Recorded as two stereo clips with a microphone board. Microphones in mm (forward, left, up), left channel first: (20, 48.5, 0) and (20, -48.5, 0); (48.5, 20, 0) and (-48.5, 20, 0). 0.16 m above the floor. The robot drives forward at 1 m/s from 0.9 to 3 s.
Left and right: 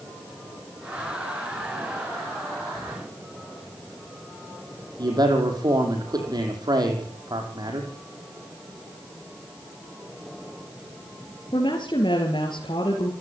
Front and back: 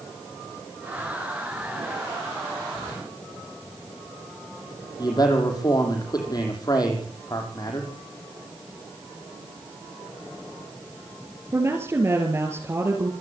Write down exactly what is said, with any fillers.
You better reform and quit being afraid, Park mattered. Were Master Man a mascot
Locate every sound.
5.0 s a man speaking: 45° right, 6.5 m
11.5 s a woman speaking: 120° left, 4 m